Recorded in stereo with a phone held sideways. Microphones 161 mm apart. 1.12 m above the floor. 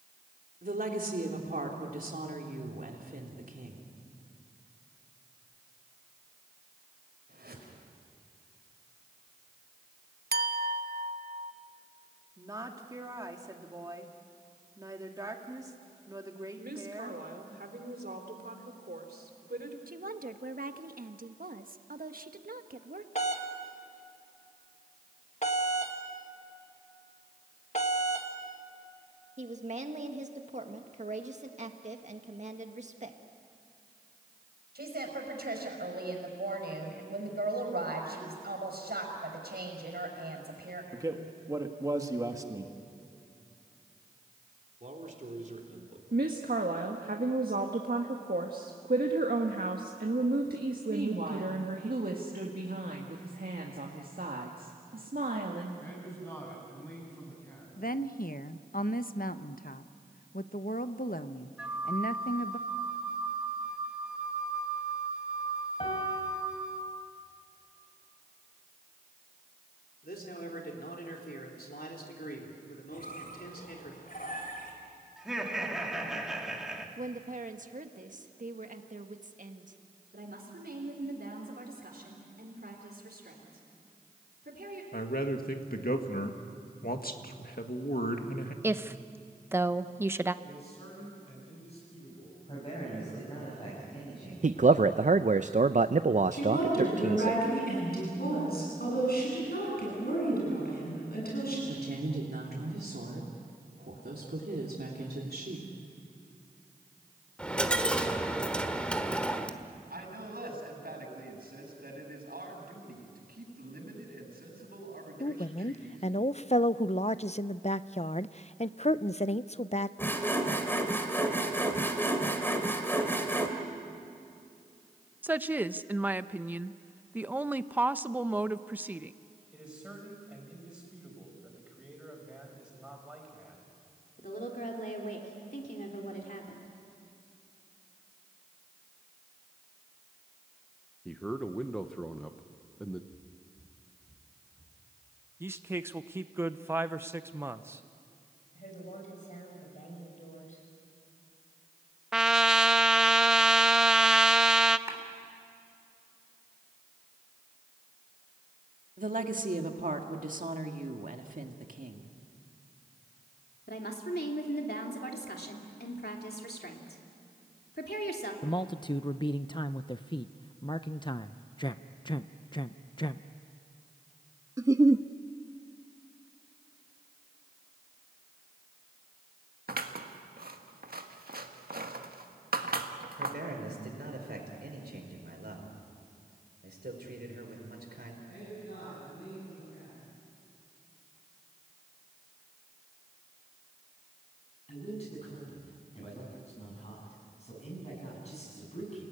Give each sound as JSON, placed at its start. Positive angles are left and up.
{"t": 0.6, "sound": "a woman speaking", "side_deg": -60, "distance_m": 3.5}
{"t": 7.3, "sound": "a whoosh", "side_deg": -85, "distance_m": 4.0}
{"t": 10.3, "sound": "a clink", "side_deg": -80, "distance_m": 0.9}
{"t": 12.4, "sound": "a woman speaking", "side_deg": -20, "distance_m": 2.0}
{"t": 16.6, "sound": "a woman speaking", "side_deg": -75, "distance_m": 3.0}
{"t": 19.9, "sound": "a woman speaking", "side_deg": -65, "distance_m": 1.3}
{"t": 23.1, "sound": "a doorbell", "side_deg": 45, "distance_m": 1.9}
{"t": 29.4, "sound": "a woman speaking", "side_deg": -45, "distance_m": 1.8}
{"t": 34.8, "sound": "a woman speaking", "side_deg": -80, "distance_m": 5.5}
{"t": 40.9, "sound": "a man speaking", "side_deg": -20, "distance_m": 1.7}
{"t": 44.8, "sound": "a man speaking", "side_deg": -50, "distance_m": 4.0}
{"t": 46.1, "sound": "a woman speaking", "side_deg": -70, "distance_m": 1.5}
{"t": 50.9, "sound": "a woman speaking", "side_deg": -65, "distance_m": 2.0}
{"t": 55.8, "sound": "a man speaking", "side_deg": 15, "distance_m": 8.5}
{"t": 57.8, "sound": "a woman speaking", "side_deg": 60, "distance_m": 0.9}
{"t": 61.6, "sound": "a flute", "side_deg": -5, "distance_m": 1.4}
{"t": 65.8, "sound": "a piano", "side_deg": 35, "distance_m": 3.5}
{"t": 70.0, "sound": "a man speaking", "side_deg": 70, "distance_m": 4.0}
{"t": 72.9, "sound": "a squeak", "side_deg": 60, "distance_m": 4.5}
{"t": 75.2, "sound": "laughter", "side_deg": 0, "distance_m": 3.0}
{"t": 77.0, "sound": "a woman speaking", "side_deg": -55, "distance_m": 1.5}
{"t": 80.1, "sound": "a woman speaking", "side_deg": -75, "distance_m": 4.0}
{"t": 84.9, "sound": "a man speaking", "side_deg": 70, "distance_m": 1.9}
{"t": 88.6, "sound": "a woman speaking", "side_deg": -15, "distance_m": 0.8}
{"t": 90.4, "sound": "a man speaking", "side_deg": 40, "distance_m": 9.5}
{"t": 92.5, "sound": "a man speaking", "side_deg": 35, "distance_m": 7.5}
{"t": 94.4, "sound": "a man speaking", "side_deg": -50, "distance_m": 0.5}
{"t": 96.3, "sound": "a woman speaking", "side_deg": 70, "distance_m": 9.5}
{"t": 101.7, "sound": "a woman speaking", "side_deg": -75, "distance_m": 3.0}
{"t": 107.4, "sound": "a dropped coin", "side_deg": 5, "distance_m": 1.4}
{"t": 109.9, "sound": "a man speaking", "side_deg": -70, "distance_m": 7.5}
{"t": 115.2, "sound": "a woman speaking", "side_deg": 45, "distance_m": 0.5}
{"t": 120.0, "sound": "sawing", "side_deg": 15, "distance_m": 2.5}
{"t": 125.2, "sound": "a woman speaking", "side_deg": -10, "distance_m": 0.6}
{"t": 129.5, "sound": "a man speaking", "side_deg": -5, "distance_m": 6.0}
{"t": 134.2, "sound": "a woman speaking", "side_deg": 60, "distance_m": 2.5}
{"t": 141.1, "sound": "a man speaking", "side_deg": 5, "distance_m": 0.8}
{"t": 143.1, "sound": "footsteps", "side_deg": 15, "distance_m": 5.0}
{"t": 145.4, "sound": "a man speaking", "side_deg": -15, "distance_m": 0.8}
{"t": 148.6, "sound": "a woman speaking", "side_deg": 50, "distance_m": 6.5}
{"t": 152.1, "sound": "a trumpet", "side_deg": -5, "distance_m": 0.6}
{"t": 154.9, "sound": "a clap", "side_deg": -20, "distance_m": 3.5}
{"t": 159.0, "sound": "a woman speaking", "side_deg": -55, "distance_m": 1.9}
{"t": 163.7, "sound": "a woman speaking", "side_deg": 85, "distance_m": 2.5}
{"t": 168.4, "sound": "a man speaking", "side_deg": 30, "distance_m": 0.5}
{"t": 174.6, "sound": "a giggle", "side_deg": -20, "distance_m": 0.6}
{"t": 179.7, "sound": "scissors", "side_deg": -70, "distance_m": 1.6}
{"t": 183.2, "sound": "a man speaking", "side_deg": -85, "distance_m": 5.0}
{"t": 188.3, "sound": "a man speaking", "side_deg": 85, "distance_m": 10.0}
{"t": 194.7, "sound": "a man speaking", "side_deg": 40, "distance_m": 8.0}